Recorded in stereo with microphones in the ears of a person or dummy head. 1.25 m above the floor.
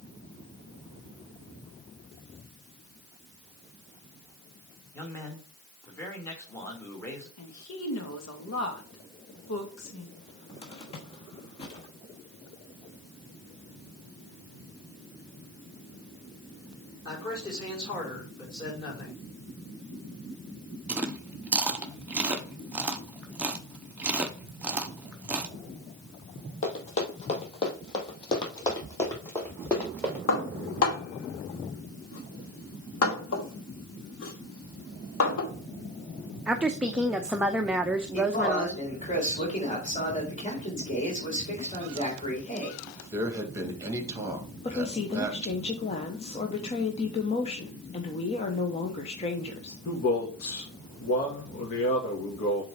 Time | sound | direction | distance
4.9 | a man speaking | 15° left (ahead or behind) | 1.9 m
7.4 | a woman speaking | 80° left | 1.8 m
10.2 | a cupboard door | 30° left (ahead or behind) | 1.1 m
17.1 | a man speaking | 25° left (ahead or behind) | 4.5 m
20.9 | chewing | 5° right (ahead or behind) | 0.6 m
26.6 | running footsteps | 50° left (ahead or behind) | 1.8 m
30.3 | dishes clattering | 80° left | 2.5 m
36.5 | a woman speaking | 5° right (ahead or behind) | 0.5 m
38.1 | a man speaking | 40° left (ahead or behind) | 4 m
43.0 | a man speaking | 15° right (ahead or behind) | 1.6 m
44.6 | a woman speaking | 30° left (ahead or behind) | 0.9 m
49.9 | a man speaking | 50° left (ahead or behind) | 1.8 m